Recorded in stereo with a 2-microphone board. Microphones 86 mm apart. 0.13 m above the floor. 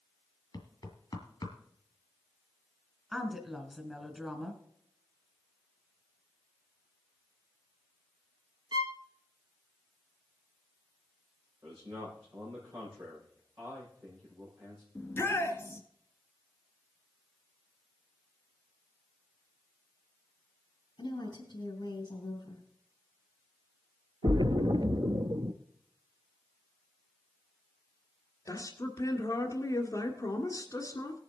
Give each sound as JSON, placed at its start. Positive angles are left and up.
{"t": 0.5, "sound": "knocking", "side_deg": 55, "distance_m": 1.9}
{"t": 3.1, "sound": "a woman speaking", "side_deg": -5, "distance_m": 1.6}
{"t": 8.7, "sound": "a violin", "side_deg": -60, "distance_m": 0.7}
{"t": 11.6, "sound": "a man speaking", "side_deg": -30, "distance_m": 7.0}
{"t": 14.9, "sound": "a shout", "side_deg": 25, "distance_m": 1.9}
{"t": 21.0, "sound": "a woman speaking", "side_deg": 60, "distance_m": 3.5}
{"t": 24.2, "sound": "a splash", "side_deg": -60, "distance_m": 0.7}
{"t": 28.5, "sound": "a woman speaking", "side_deg": 45, "distance_m": 1.6}